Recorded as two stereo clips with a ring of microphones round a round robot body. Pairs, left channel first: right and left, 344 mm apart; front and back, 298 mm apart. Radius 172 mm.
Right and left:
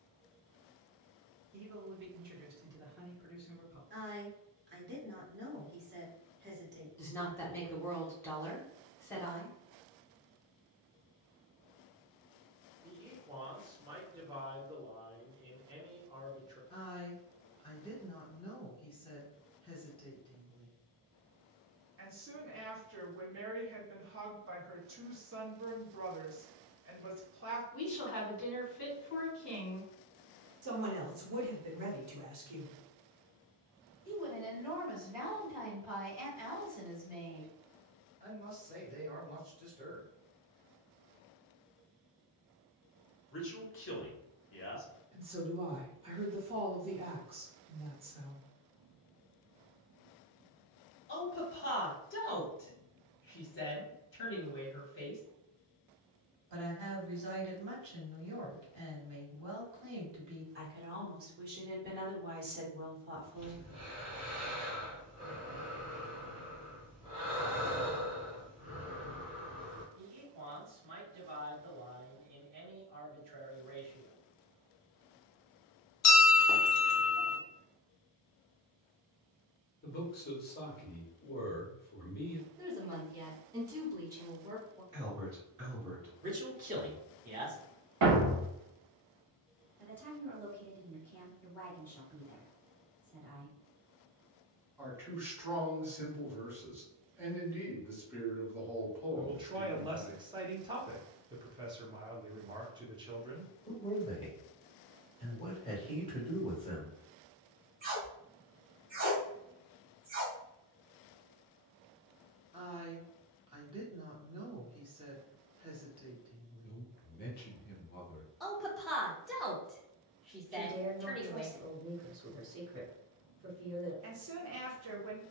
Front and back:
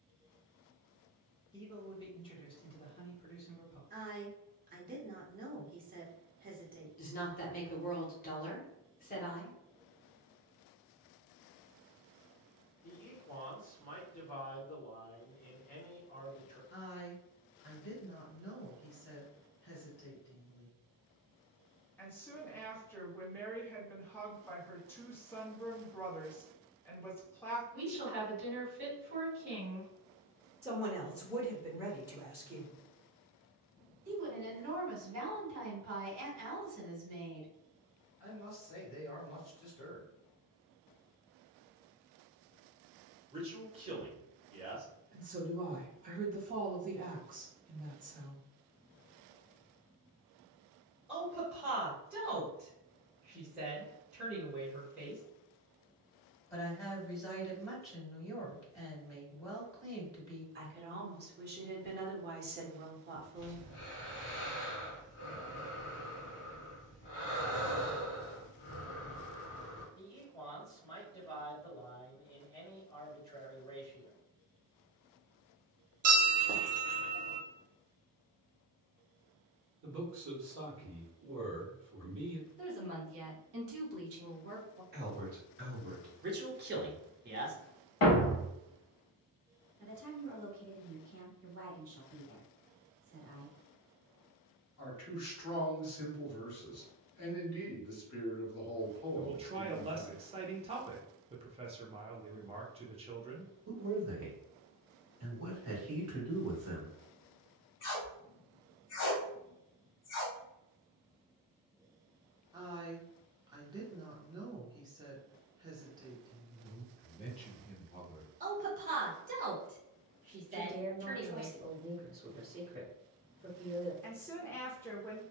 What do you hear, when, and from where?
1.5 s a man speaking: 70° left, 1.2 m; by 3.8 s 60° right, 1.0 m
3.9 s a woman speaking: 135° left, 1.1 m
7.0 s a woman speaking: 15° right, 0.9 m
12.8 s a man speaking: 25° left, 0.9 m
16.7 s a woman speaking: 25° right, 1.0 m
22.0 s a woman speaking: 75° left, 1.2 m
27.7 s a woman speaking: 130° right, 1.6 m
30.6 s a woman speaking: 100° left, 1.3 m
34.0 s a woman speaking: 170° left, 1.8 m
38.2 s a man speaking: 30° left, 1.6 m
43.3 s a man speaking: 120° right, 0.9 m
45.1 s a woman speaking: 150° left, 1.0 m
51.1 s a woman speaking: 100° right, 1.0 m
56.5 s a woman speaking: 75° left, 1.9 m
60.5 s a woman speaking: 140° left, 1.2 m
63.4 s breathing: 20° left, 1.6 m
70.0 s a man speaking: 75° left, 1.8 m
76.0 s a bell: 120° right, 0.7 m
79.8 s a man speaking: 145° right, 1.1 m
82.6 s a woman speaking: 165° left, 1.1 m
84.9 s a man speaking: 150° left, 1.2 m
86.2 s a man speaking: 145° left, 1.0 m
88.0 s a thud: 40° left, 0.7 m
89.8 s a woman speaking: 170° right, 1.7 m
94.8 s a man speaking: 10° left, 1.2 m
99.1 s a man speaking: 145° left, 0.7 m
103.7 s a man speaking: 160° right, 1.3 m
107.8 s tape being pulled: 25° left, 1.0 m
112.5 s a woman speaking: 130° left, 0.9 m
116.6 s a man speaking: 55° right, 0.9 m
118.4 s a woman speaking: straight behind, 0.9 m
120.5 s a woman speaking: 120° left, 1.1 m
124.0 s a woman speaking: 80° left, 0.9 m